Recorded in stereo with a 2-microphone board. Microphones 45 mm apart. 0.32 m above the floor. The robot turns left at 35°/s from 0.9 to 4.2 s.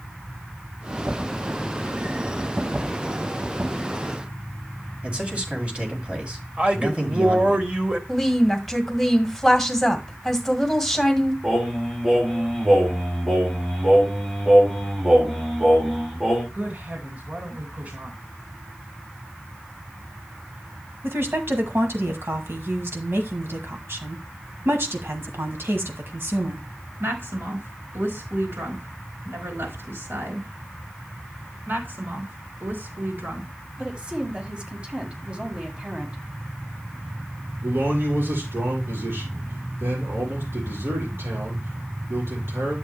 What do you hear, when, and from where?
5.0 s a man speaking: 25° right (ahead or behind), 2.5 m
6.6 s a man speaking: 25° right (ahead or behind), 1.2 m
8.1 s a woman speaking: 5° left (ahead or behind), 2 m
11.4 s singing: 15° right (ahead or behind), 8.5 m
16.5 s a woman speaking: 40° right (ahead or behind), 2.5 m
21.0 s a woman speaking: 60° right (ahead or behind), 1.8 m
27.0 s a woman speaking: 60° right (ahead or behind), 4 m
31.7 s a woman speaking: 50° right (ahead or behind), 3 m
33.8 s a woman speaking: 25° right (ahead or behind), 1.9 m
37.6 s a man speaking: 60° right (ahead or behind), 7 m